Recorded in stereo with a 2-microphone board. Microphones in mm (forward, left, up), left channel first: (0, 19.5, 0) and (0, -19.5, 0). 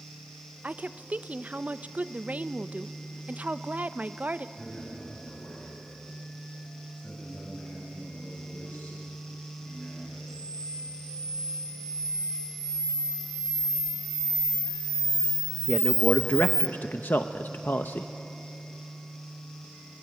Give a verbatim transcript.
I kept thinking how much good the rain will do, and how glad my garden... He had no board of directors to consult as to policy.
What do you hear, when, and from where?
0.6 s a woman speaking: 40° right (ahead or behind), 0.6 m
4.6 s a man speaking: 60° left (ahead or behind), 7 m
10.3 s a camera shutter: 30° right (ahead or behind), 1.6 m
15.7 s a man speaking: 55° left (ahead or behind), 0.6 m